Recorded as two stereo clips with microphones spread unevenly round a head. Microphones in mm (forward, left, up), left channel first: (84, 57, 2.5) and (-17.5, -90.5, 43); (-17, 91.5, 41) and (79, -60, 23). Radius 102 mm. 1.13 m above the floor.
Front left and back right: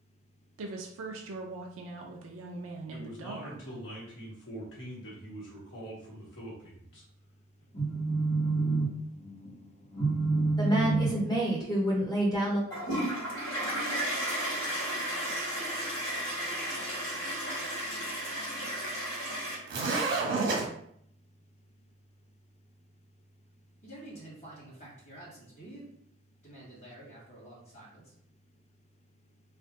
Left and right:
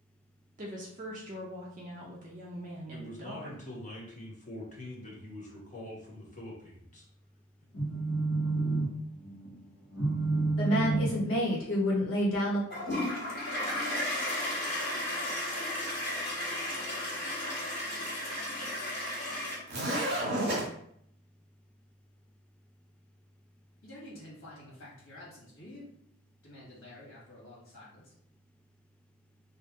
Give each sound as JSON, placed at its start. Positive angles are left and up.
{"t": 0.6, "sound": "a woman speaking", "azimuth_deg": -115, "distance_m": 0.6}
{"t": 2.9, "sound": "a man speaking", "azimuth_deg": 70, "distance_m": 1.6}
{"t": 7.7, "sound": "a phone buzzing", "azimuth_deg": 95, "distance_m": 1.5}
{"t": 10.6, "sound": "a woman speaking", "azimuth_deg": 120, "distance_m": 1.5}
{"t": 12.7, "sound": "a toilet flushing", "azimuth_deg": 90, "distance_m": 2.0}
{"t": 19.7, "sound": "a zipper", "azimuth_deg": -105, "distance_m": 1.4}
{"t": 23.8, "sound": "a man speaking", "azimuth_deg": 100, "distance_m": 1.8}